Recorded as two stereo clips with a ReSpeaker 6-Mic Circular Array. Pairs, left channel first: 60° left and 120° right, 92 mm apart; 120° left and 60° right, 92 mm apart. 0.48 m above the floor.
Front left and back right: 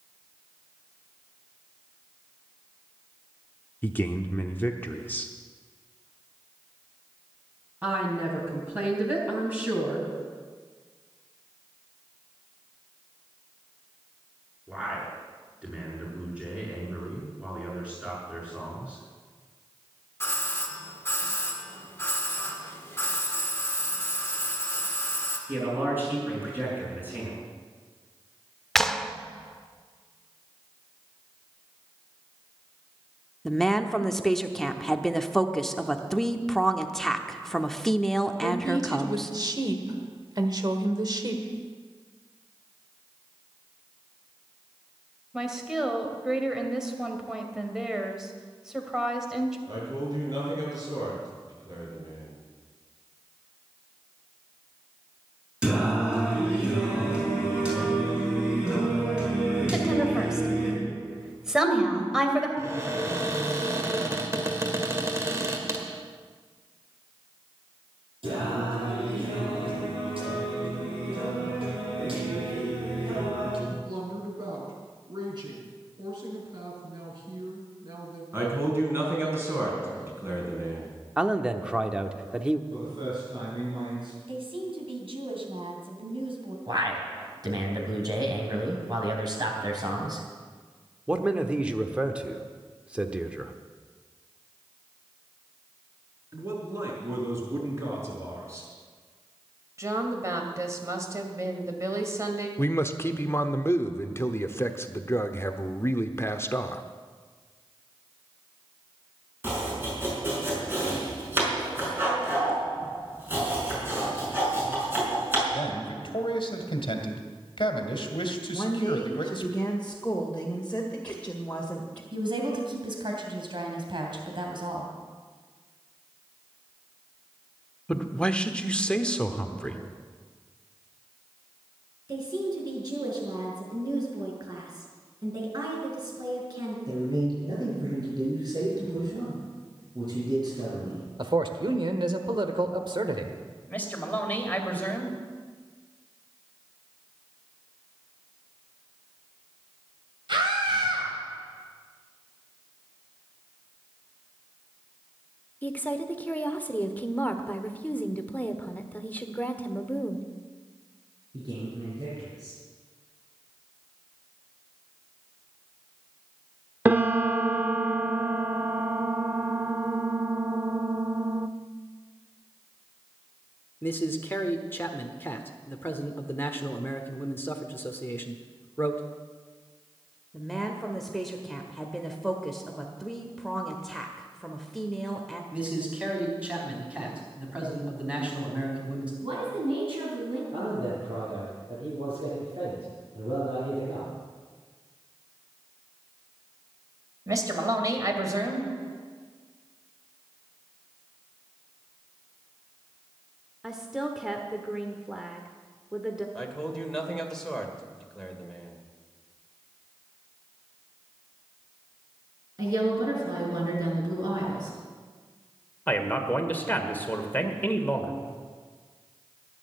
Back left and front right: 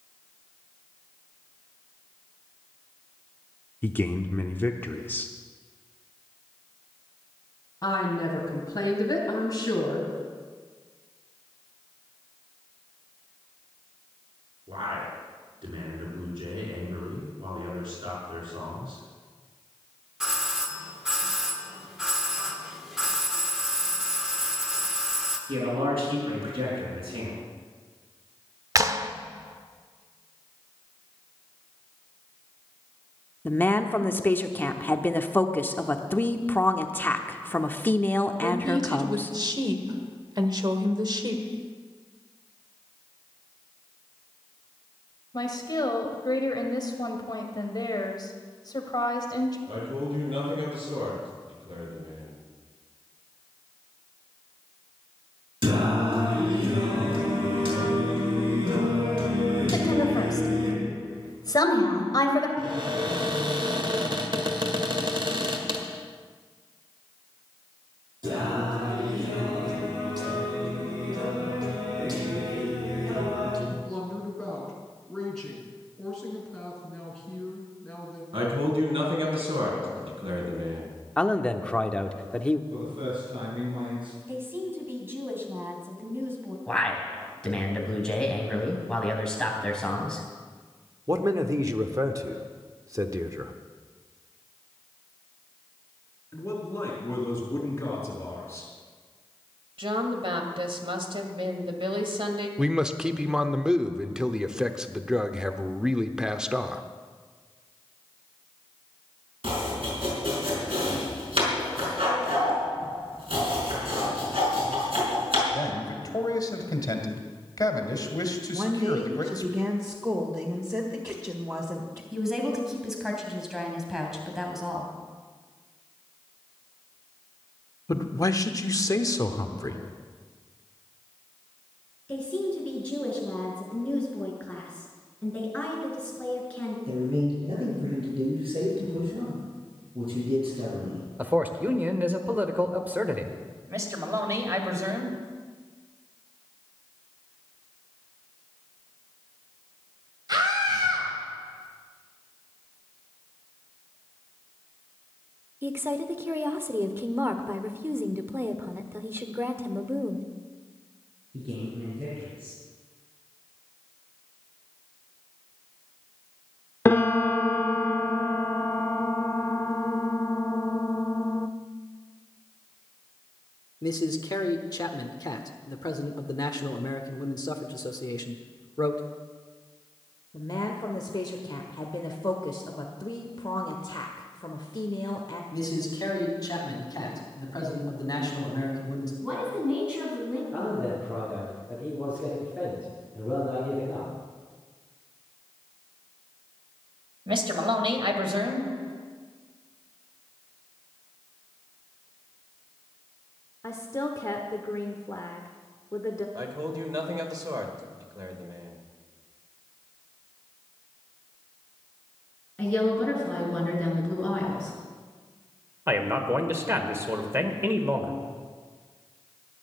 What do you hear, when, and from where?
3.8 s a man speaking: 90° left, 0.8 m
7.8 s a woman speaking: 170° left, 3.5 m
14.7 s a man speaking: 40° right, 7 m
20.2 s a doorbell: 20° left, 1.6 m
25.5 s a man speaking: 50° right, 6.5 m
28.8 s a clap: 25° right, 0.8 m
33.5 s a woman speaking: 140° left, 0.8 m
38.4 s a woman speaking: 90° right, 1.4 m
45.3 s a woman speaking: 155° left, 2 m
49.7 s a man speaking: 75° right, 7.5 m
55.6 s singing: 40° right, 4.5 m
59.7 s a woman speaking: 155° left, 2.5 m
62.6 s a cupboard door: 65° right, 1.7 m
68.2 s singing: 105° right, 9 m
73.7 s a woman speaking: 155° right, 5.5 m
78.3 s a man speaking: 55° right, 4.5 m
81.2 s a man speaking: straight behind, 0.9 m
82.7 s a man speaking: 85° right, 7.5 m
84.3 s a woman speaking: 125° right, 3 m
86.7 s a man speaking: 160° right, 3.5 m
91.1 s a man speaking: 50° right, 1.0 m
96.3 s a man speaking: 175° right, 5 m
99.8 s a woman speaking: 65° right, 2.0 m
102.6 s a man speaking: 20° left, 0.9 m
109.4 s chopping: 55° right, 5.5 m
115.5 s a man speaking: 75° left, 2.0 m
118.5 s a woman speaking: 10° right, 1.8 m
122.1 s a woman speaking: 145° right, 2.5 m
127.9 s a man speaking: 130° left, 1.0 m
132.1 s a woman speaking: 165° right, 5 m
136.9 s a man speaking: 80° right, 8 m
141.2 s a man speaking: 125° right, 1.3 m
143.7 s a man speaking: 10° right, 2.5 m
150.3 s a scream: 100° right, 3 m
155.6 s a woman speaking: 5° right, 1.2 m
161.3 s a man speaking: 75° right, 4.5 m
166.8 s a piano: 175° left, 0.6 m
173.8 s a man speaking: 115° left, 1.0 m
180.3 s a woman speaking: 150° left, 1.3 m
185.5 s a man speaking: 165° left, 4 m
189.2 s a woman speaking: 140° right, 4.5 m
190.5 s a man speaking: 140° right, 7 m
197.3 s a man speaking: 70° right, 2 m
203.6 s a woman speaking: 160° left, 1.2 m
206.3 s a man speaking: 20° right, 2.5 m
212.6 s a woman speaking: 160° right, 6 m
215.9 s a man speaking: 5° right, 1.6 m